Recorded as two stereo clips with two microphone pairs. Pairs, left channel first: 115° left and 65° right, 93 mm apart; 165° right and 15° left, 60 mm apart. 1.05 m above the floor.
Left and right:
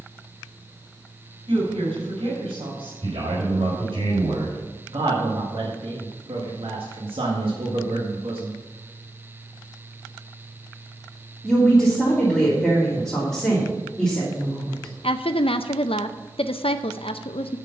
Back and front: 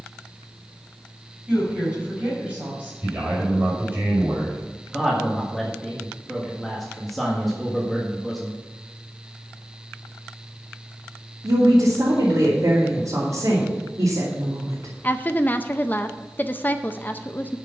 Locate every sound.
1.5 s a woman speaking: 55° right, 5 m
3.0 s a man speaking: 45° right, 5 m
4.9 s a man speaking: 80° right, 1.7 m
11.4 s a woman speaking: 30° left, 3 m
15.0 s a woman speaking: 130° left, 0.5 m